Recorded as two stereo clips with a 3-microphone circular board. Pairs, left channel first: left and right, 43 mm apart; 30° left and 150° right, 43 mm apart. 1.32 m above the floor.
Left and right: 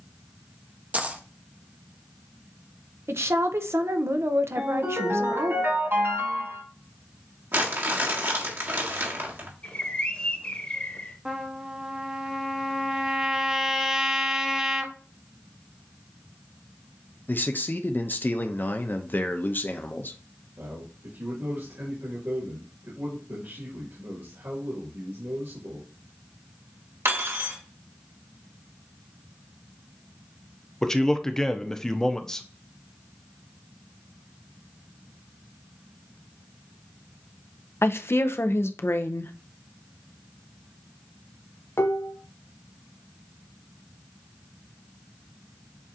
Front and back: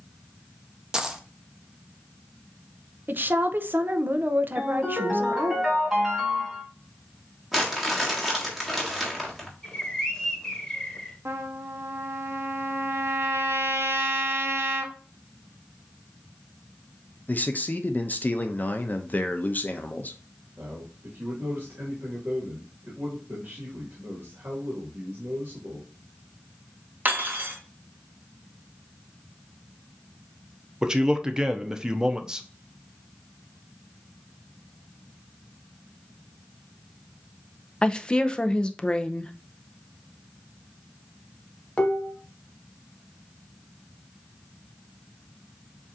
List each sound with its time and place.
0.9 s a dropped coin: 85° right, 0.6 m
3.1 s a woman speaking: 105° right, 0.6 m
4.5 s a ringtone: 70° right, 3.5 m
7.5 s crumpling: 65° right, 1.5 m
9.6 s a bird: 90° left, 1.1 m
11.2 s a trumpet: 165° right, 0.8 m
17.3 s a man speaking: 65° left, 0.6 m
20.6 s a man speaking: 110° right, 2 m
27.1 s cutlery clinking: 100° right, 1.1 m
30.8 s a man speaking: 155° left, 0.5 m
37.8 s a woman speaking: 100° left, 0.5 m
41.8 s dishes clattering: 95° left, 0.6 m